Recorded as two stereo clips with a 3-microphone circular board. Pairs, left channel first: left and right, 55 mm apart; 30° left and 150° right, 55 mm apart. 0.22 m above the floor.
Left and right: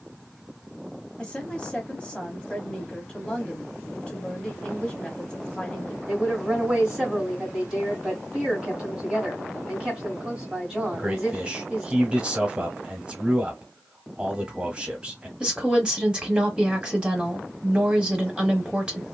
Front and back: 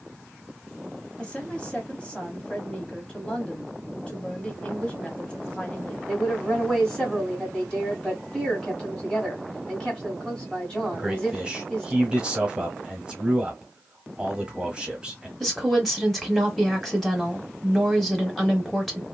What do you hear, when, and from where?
1.2 s a woman speaking: 55° left, 1.1 m
6.1 s a woman speaking: 30° right, 1.8 m
10.9 s a man speaking: 115° right, 1.0 m
15.4 s a woman speaking: 55° right, 1.0 m